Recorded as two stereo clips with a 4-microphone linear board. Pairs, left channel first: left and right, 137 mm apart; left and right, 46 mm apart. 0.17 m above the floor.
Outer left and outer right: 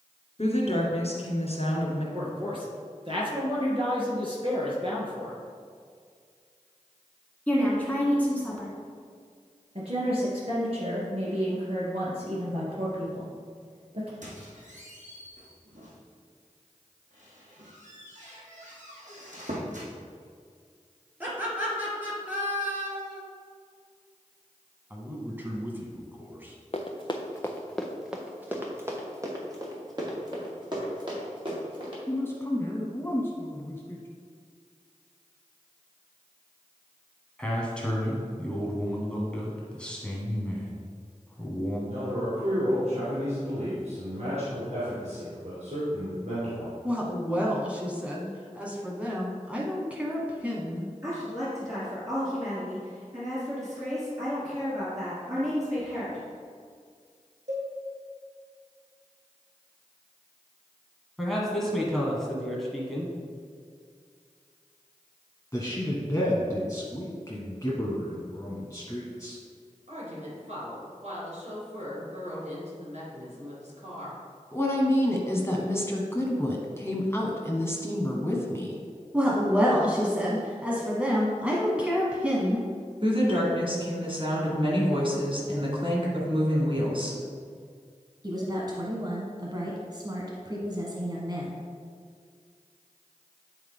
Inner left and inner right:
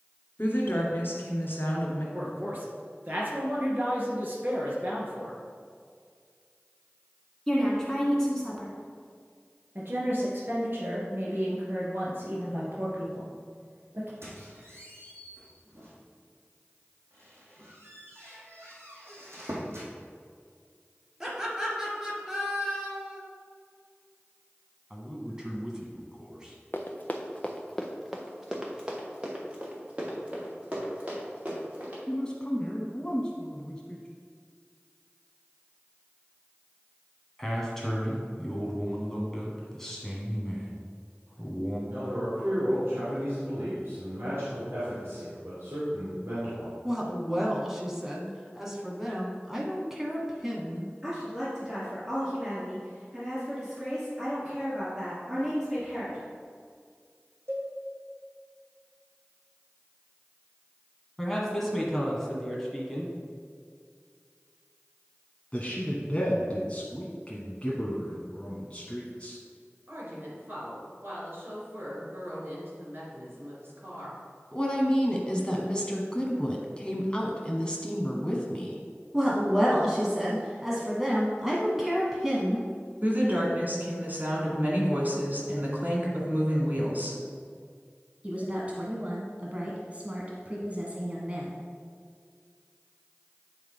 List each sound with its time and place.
0.4 s a woman speaking: 50° left (ahead or behind), 1.7 m
2.1 s a man speaking: 40° right (ahead or behind), 2.5 m
7.5 s a woman speaking: 10° left (ahead or behind), 2 m
9.8 s a woman speaking: 45° right (ahead or behind), 2.5 m
14.2 s a squeak: 65° right (ahead or behind), 2.5 m
21.2 s laughter: 15° right (ahead or behind), 2.5 m
24.9 s a man speaking: 15° right (ahead or behind), 1.4 m
26.7 s running footsteps: 50° left (ahead or behind), 1.0 m; by 32.0 s 40° right (ahead or behind), 4 m
32.1 s a man speaking: 20° left (ahead or behind), 1.0 m
37.4 s a man speaking: 10° left (ahead or behind), 1.5 m
41.9 s a man speaking: 55° right (ahead or behind), 2.5 m
46.8 s a woman speaking: 10° right (ahead or behind), 1.3 m
51.0 s a woman speaking: 25° right (ahead or behind), 3 m
57.5 s a cowbell: 65° right (ahead or behind), 2 m
61.2 s a man speaking: 5° left (ahead or behind), 1.1 m
65.5 s a man speaking: 25° left (ahead or behind), 1.1 m
69.9 s a woman speaking: 55° right (ahead or behind), 3 m
74.5 s a woman speaking: 20° left (ahead or behind), 1.0 m
79.1 s a woman speaking: 10° right (ahead or behind), 1.1 m
83.0 s a woman speaking: 40° right (ahead or behind), 2 m
88.2 s a woman speaking: 30° right (ahead or behind), 1.2 m